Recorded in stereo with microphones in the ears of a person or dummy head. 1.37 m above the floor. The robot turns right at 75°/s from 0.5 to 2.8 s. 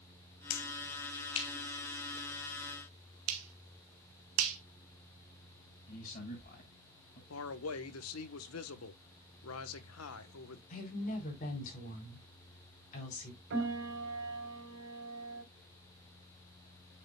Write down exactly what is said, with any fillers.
And Son replied, Far away, the sea was visible, rising high over the... I have never been to one. Elsie.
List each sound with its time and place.
0.5 s a finger snap: 80° left, 1.6 m; by 4.6 s 75° right (ahead or behind), 1.6 m
5.9 s a man speaking: 45° left (ahead or behind), 5.5 m
7.3 s a man speaking: 75° left (ahead or behind), 1.3 m
10.7 s a woman speaking: 45° left (ahead or behind), 4 m
13.5 s a piano: 70° right (ahead or behind), 3.5 m